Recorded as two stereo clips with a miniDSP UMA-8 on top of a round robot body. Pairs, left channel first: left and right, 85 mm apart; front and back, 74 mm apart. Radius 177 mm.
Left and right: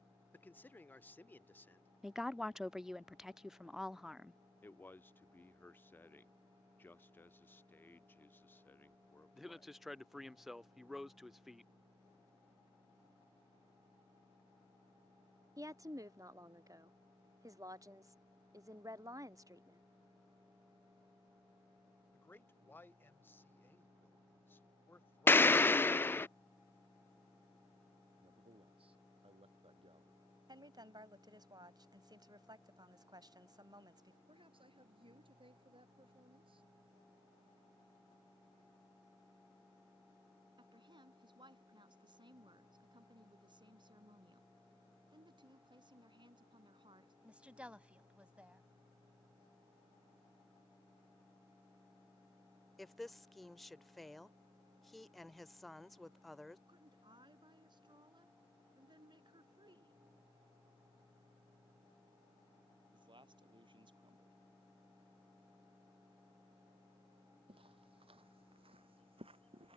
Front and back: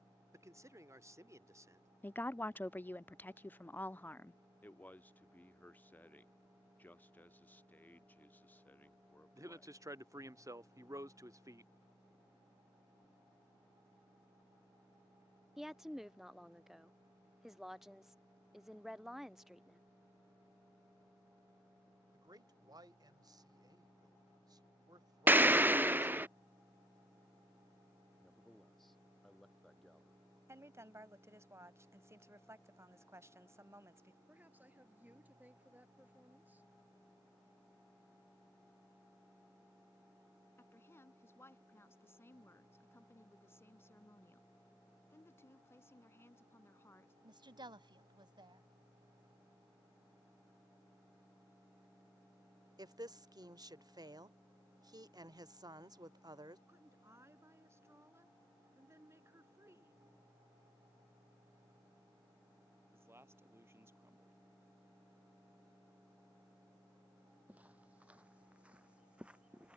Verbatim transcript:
But considering our simian descent... May God watch over you and protect you from all harm. It was to be her setting, just as a stage is a setting for a play. The hypnotist tried to free himself. He rose to his feet. He had to move not long ago. His lodgings is in Red Lion Street now. The great Y M C A buildings were thriving. Nevertheless, I left that gallery. Henry Dunbar looked at his watch and seemed to reflect upon this question some moments before. Perhaps I have you to thank for that performance? After him, his wife pronounced the same words, accompanied with the same ceremonial. Then the two, placing their hands upon their hearts, Mister Delafield was there. If this scheme should fail, he and his sons with others... Couldn't I buy Estralla and then make her free? His last illusions crumbled.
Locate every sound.
0.3 s a man speaking: 150° left
2.0 s a woman speaking: 10° right
4.6 s a man speaking: 45° left
9.3 s a man speaking: 175° right
15.6 s a woman speaking: 95° right
22.1 s a man speaking: 155° left
25.3 s an explosion: 135° left
28.2 s a man speaking: 85° right
30.5 s a woman speaking: 125° right
34.3 s a woman speaking: 110° right
40.6 s a woman speaking: 60° right
47.2 s a woman speaking: 165° right
52.8 s a woman speaking: straight behind
56.7 s a woman speaking: 125° right
62.9 s a man speaking: 120° right
67.5 s footsteps: 110° right; by 69.8 s 105° right